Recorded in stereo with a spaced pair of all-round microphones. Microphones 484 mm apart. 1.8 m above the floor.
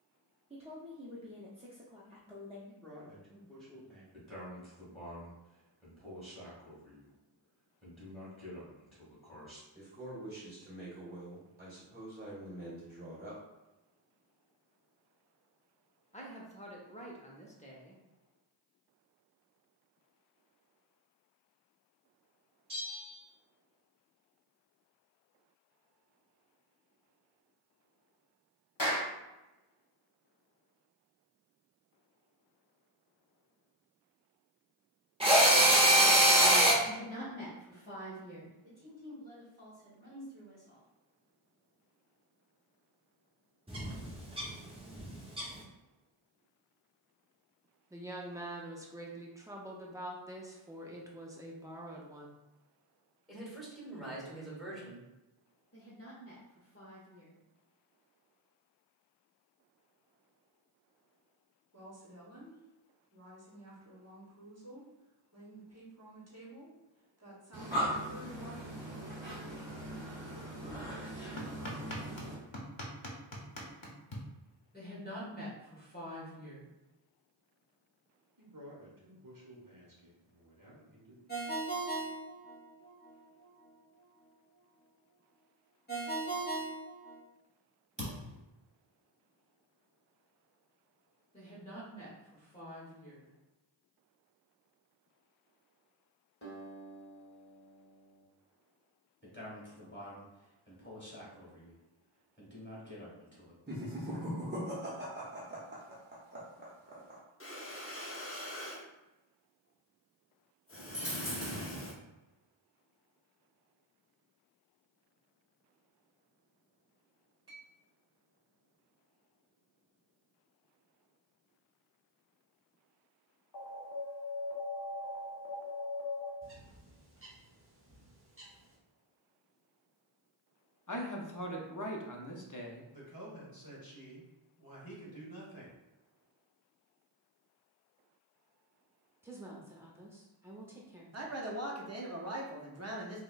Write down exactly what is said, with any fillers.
He told me he would be in at six o'clock at the latest. Right, and two bushel bank it down to the bottom and pull a sack over you. And do not get up until the car's... If God wishes to make a will, I suppose I am the man to draw it up. I have thought it right on this day. The young man was greatly troubled about this, for it was a borrowed one. It had first given rise to his aversion. They had not met for five years. Well, said Ellen, rising after a long perusal, laying the paper on the table. That sounds like a good one. They had not met for five years. He brought a two-bushel basket and went out into the... They had not met for five years. Get down to the bottom and pull a sack over you, and do not get up until it. I have thought it right on this day. The Kohen, said she, why he could do nothing. Tis well, said Athos. I will take care of it. I'd rather walk at the end of a rifle than drown in this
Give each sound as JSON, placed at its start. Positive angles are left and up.
{"t": 0.5, "sound": "a woman speaking", "side_deg": -15, "distance_m": 0.6}
{"t": 2.7, "sound": "a man speaking", "side_deg": 0, "distance_m": 1.0}
{"t": 4.1, "sound": "a man speaking", "side_deg": 0, "distance_m": 1.5}
{"t": 9.8, "sound": "a man speaking", "side_deg": -20, "distance_m": 1.9}
{"t": 16.1, "sound": "a man speaking", "side_deg": 15, "distance_m": 0.7}
{"t": 22.7, "sound": "a bell", "side_deg": -40, "distance_m": 1.8}
{"t": 28.8, "sound": "a clap", "side_deg": 45, "distance_m": 1.1}
{"t": 35.2, "sound": "a drill", "side_deg": -10, "distance_m": 0.8}
{"t": 36.8, "sound": "a woman speaking", "side_deg": 20, "distance_m": 1.7}
{"t": 38.6, "sound": "a woman speaking", "side_deg": -20, "distance_m": 1.6}
{"t": 43.7, "sound": "a bird", "side_deg": -10, "distance_m": 1.0}
{"t": 47.9, "sound": "a woman speaking", "side_deg": -5, "distance_m": 0.5}
{"t": 53.3, "sound": "a man speaking", "side_deg": 0, "distance_m": 1.6}
{"t": 55.7, "sound": "a woman speaking", "side_deg": 30, "distance_m": 0.7}
{"t": 61.7, "sound": "a woman speaking", "side_deg": -30, "distance_m": 0.9}
{"t": 67.5, "sound": "breathing", "side_deg": -5, "distance_m": 2.0}
{"t": 71.4, "sound": "hammering", "side_deg": 65, "distance_m": 0.8}
{"t": 74.7, "sound": "a woman speaking", "side_deg": 20, "distance_m": 1.3}
{"t": 78.4, "sound": "a man speaking", "side_deg": -40, "distance_m": 1.1}
{"t": 81.3, "sound": "a ringtone", "side_deg": 20, "distance_m": 0.7}
{"t": 88.0, "sound": "a thud", "side_deg": -15, "distance_m": 1.8}
{"t": 91.3, "sound": "a woman speaking", "side_deg": 15, "distance_m": 1.3}
{"t": 96.4, "sound": "a guitar", "side_deg": 35, "distance_m": 1.0}
{"t": 99.2, "sound": "a man speaking", "side_deg": 25, "distance_m": 1.8}
{"t": 103.7, "sound": "laughter", "side_deg": -20, "distance_m": 0.7}
{"t": 107.4, "sound": "breathing", "side_deg": 30, "distance_m": 0.5}
{"t": 110.9, "sound": "a dropped coin", "side_deg": 0, "distance_m": 1.3}
{"t": 117.5, "sound": "a clink", "side_deg": -5, "distance_m": 1.8}
{"t": 123.5, "sound": "an alarm", "side_deg": 45, "distance_m": 0.9}
{"t": 126.4, "sound": "a bird", "side_deg": -25, "distance_m": 0.9}
{"t": 130.9, "sound": "a man speaking", "side_deg": 40, "distance_m": 0.6}
{"t": 132.9, "sound": "a man speaking", "side_deg": 45, "distance_m": 1.4}
{"t": 139.2, "sound": "a woman speaking", "side_deg": -5, "distance_m": 0.8}
{"t": 141.1, "sound": "a man speaking", "side_deg": -30, "distance_m": 0.7}